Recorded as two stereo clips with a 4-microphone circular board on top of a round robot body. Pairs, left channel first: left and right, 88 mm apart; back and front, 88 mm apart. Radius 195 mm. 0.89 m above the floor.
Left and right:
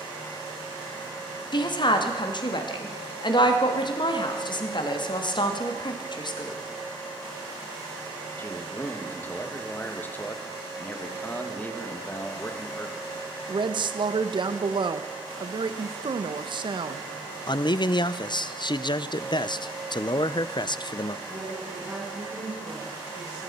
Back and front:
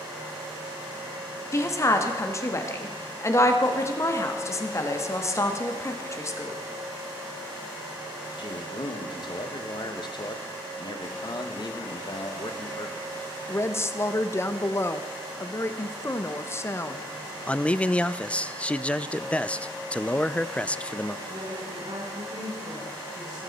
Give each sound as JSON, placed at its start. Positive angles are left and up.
{"t": 1.5, "sound": "a woman speaking", "azimuth_deg": 120, "distance_m": 1.4}
{"t": 8.4, "sound": "a man speaking", "azimuth_deg": 155, "distance_m": 1.8}
{"t": 13.5, "sound": "a woman speaking", "azimuth_deg": -120, "distance_m": 0.8}
{"t": 17.5, "sound": "a man speaking", "azimuth_deg": 105, "distance_m": 0.6}
{"t": 21.3, "sound": "a woman speaking", "azimuth_deg": -15, "distance_m": 8.0}